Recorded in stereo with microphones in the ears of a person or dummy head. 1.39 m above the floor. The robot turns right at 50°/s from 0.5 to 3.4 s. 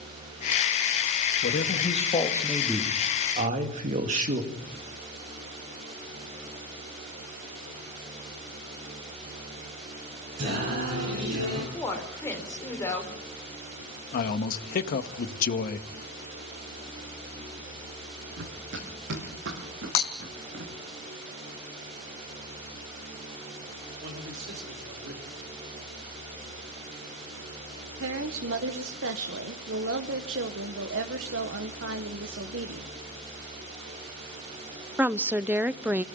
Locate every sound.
1.4 s a man speaking: 120° left, 2.5 m; by 4.4 s 145° right, 2.5 m
10.4 s singing: 40° right (ahead or behind), 7 m
11.7 s a woman speaking: 15° left (ahead or behind), 4.5 m
14.1 s a man speaking: 55° left (ahead or behind), 1.7 m
18.4 s running footsteps: 70° right (ahead or behind), 6 m; by 20.9 s 55° right (ahead or behind), 6.5 m
19.9 s breaking glass: 70° left (ahead or behind), 3.5 m
24.0 s a man speaking: 55° right (ahead or behind), 4 m
28.0 s a woman speaking: 65° right (ahead or behind), 1.3 m
35.0 s a woman speaking: 10° right (ahead or behind), 0.7 m